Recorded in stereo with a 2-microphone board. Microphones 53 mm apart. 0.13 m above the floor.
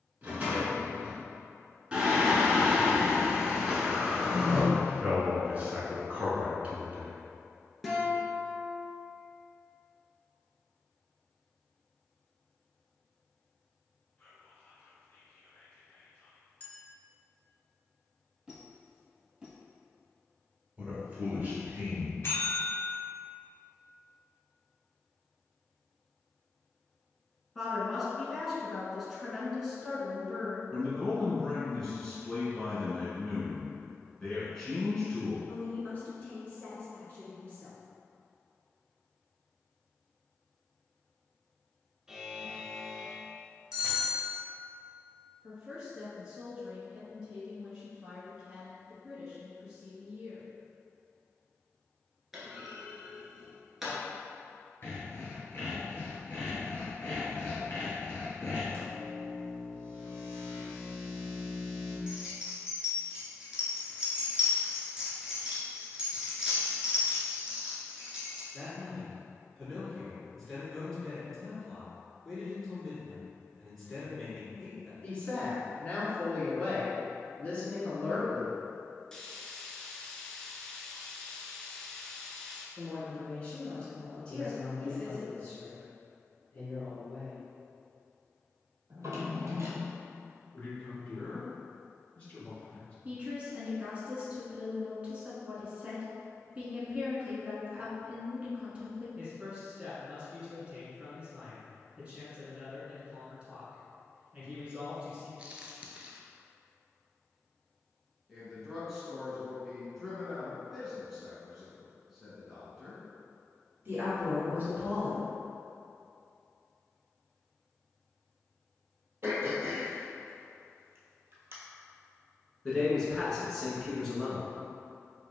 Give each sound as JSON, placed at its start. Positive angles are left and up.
{"t": 0.2, "sound": "a rattle", "side_deg": -25, "distance_m": 1.8}
{"t": 1.9, "sound": "singing", "side_deg": -20, "distance_m": 1.0}
{"t": 4.7, "sound": "a man speaking", "side_deg": -30, "distance_m": 1.1}
{"t": 7.8, "sound": "a guitar", "side_deg": 0, "distance_m": 0.9}
{"t": 14.2, "sound": "whispering", "side_deg": 25, "distance_m": 1.1}
{"t": 16.6, "sound": "a clink", "side_deg": 25, "distance_m": 1.1}
{"t": 18.5, "sound": "a squeak", "side_deg": -15, "distance_m": 1.8}
{"t": 20.8, "sound": "a man speaking", "side_deg": -30, "distance_m": 1.9}
{"t": 22.2, "sound": "a bell", "side_deg": 50, "distance_m": 1.4}
{"t": 27.6, "sound": "a woman speaking", "side_deg": 0, "distance_m": 1.2}
{"t": 30.7, "sound": "a man speaking", "side_deg": 10, "distance_m": 1.1}
{"t": 35.5, "sound": "a woman speaking", "side_deg": 30, "distance_m": 1.8}
{"t": 42.1, "sound": "a buzzer", "side_deg": -10, "distance_m": 0.9}
{"t": 43.7, "sound": "a bell", "side_deg": -10, "distance_m": 1.8}
{"t": 45.4, "sound": "a woman speaking", "side_deg": -15, "distance_m": 1.6}
{"t": 52.3, "sound": "a clunk", "side_deg": -5, "distance_m": 1.3}
{"t": 54.8, "sound": "sawing", "side_deg": 45, "distance_m": 2.0}
{"t": 58.7, "sound": "a microwave", "side_deg": 20, "distance_m": 1.7}
{"t": 62.1, "sound": "keys jangling", "side_deg": -15, "distance_m": 1.1}
{"t": 68.5, "sound": "a man speaking", "side_deg": 5, "distance_m": 1.9}
{"t": 75.0, "sound": "a woman speaking", "side_deg": 30, "distance_m": 1.5}
{"t": 79.1, "sound": "frying", "side_deg": 15, "distance_m": 0.7}
{"t": 82.8, "sound": "a woman speaking", "side_deg": 20, "distance_m": 1.8}
{"t": 84.3, "sound": "a man speaking", "side_deg": 25, "distance_m": 1.6}
{"t": 88.9, "sound": "a drawer", "side_deg": -65, "distance_m": 1.0}
{"t": 90.5, "sound": "a man speaking", "side_deg": 25, "distance_m": 1.9}
{"t": 93.0, "sound": "a woman speaking", "side_deg": -25, "distance_m": 1.2}
{"t": 99.2, "sound": "a man speaking", "side_deg": -25, "distance_m": 1.5}
{"t": 105.4, "sound": "a crack", "side_deg": -25, "distance_m": 0.5}
{"t": 108.3, "sound": "a man speaking", "side_deg": -5, "distance_m": 1.2}
{"t": 113.8, "sound": "a woman speaking", "side_deg": -40, "distance_m": 1.9}
{"t": 119.2, "sound": "throat clearing", "side_deg": -50, "distance_m": 1.0}
{"t": 122.7, "sound": "a man speaking", "side_deg": 10, "distance_m": 1.2}